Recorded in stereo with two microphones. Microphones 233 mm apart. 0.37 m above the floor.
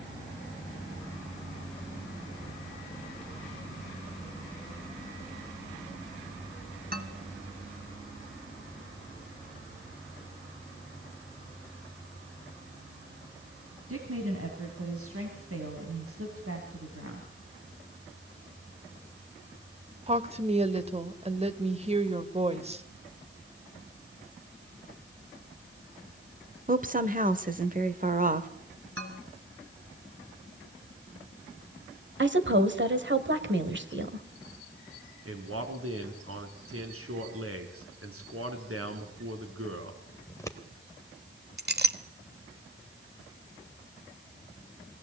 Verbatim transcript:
Dick made an effort, but his strength failed, and he slipped back to the ground. Hark to me a little, and let me hear your voice. Hope some house isn't very far off. I suppose that is how blackmailers feel. And waddled in on ten short legs and squatted down before the girl.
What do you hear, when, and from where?
6.9 s a man speaking: 40° right (ahead or behind), 3.5 m
13.9 s a woman speaking: 70° right (ahead or behind), 3 m
20.1 s a woman speaking: 25° right (ahead or behind), 1.3 m
26.7 s a woman speaking: 35° right (ahead or behind), 1.2 m
29.0 s a man speaking: 70° right (ahead or behind), 5 m
32.2 s a woman speaking: 50° right (ahead or behind), 1.6 m
35.2 s a man speaking: 70° right (ahead or behind), 3.5 m
40.3 s scissors: 15° left (ahead or behind), 1.3 m
41.6 s a clink: 45° right (ahead or behind), 1.0 m